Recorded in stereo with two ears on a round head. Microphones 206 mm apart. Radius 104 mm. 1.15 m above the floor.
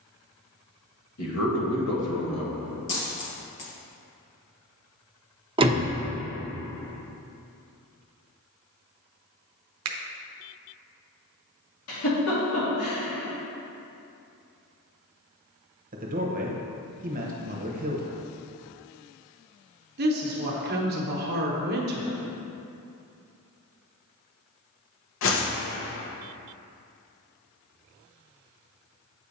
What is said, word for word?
He heard a window thrown up. At the doorway, he met Mother Hilda. This is what comes of a hard winter.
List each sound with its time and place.
1.2 s a man speaking: 70° left (ahead or behind), 1.7 m; by 2.5 s 55° left (ahead or behind), 1.5 m
2.9 s a dropped coin: 55° left (ahead or behind), 1.8 m
5.6 s a door slam: 25° right (ahead or behind), 0.7 m
9.8 s a finger snap: 70° right (ahead or behind), 0.6 m
11.9 s a giggle: 65° left (ahead or behind), 2 m
15.9 s a man speaking: 35° right (ahead or behind), 0.9 m
20.0 s a woman speaking: 45° right (ahead or behind), 1.0 m
25.2 s a whoosh: 60° left (ahead or behind), 0.8 m